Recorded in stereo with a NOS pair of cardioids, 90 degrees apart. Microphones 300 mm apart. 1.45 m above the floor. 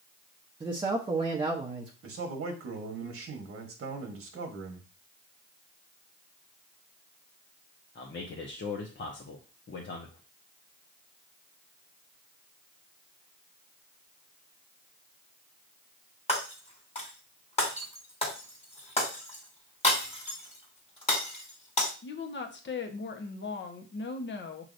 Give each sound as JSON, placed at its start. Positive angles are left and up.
{"t": 0.6, "sound": "a man speaking", "azimuth_deg": -15, "distance_m": 0.8}
{"t": 2.0, "sound": "a man speaking", "azimuth_deg": -45, "distance_m": 1.2}
{"t": 8.0, "sound": "a man speaking", "azimuth_deg": 40, "distance_m": 1.0}
{"t": 16.3, "sound": "breaking glass", "azimuth_deg": 20, "distance_m": 2.0}
{"t": 22.0, "sound": "a woman speaking", "azimuth_deg": 40, "distance_m": 1.1}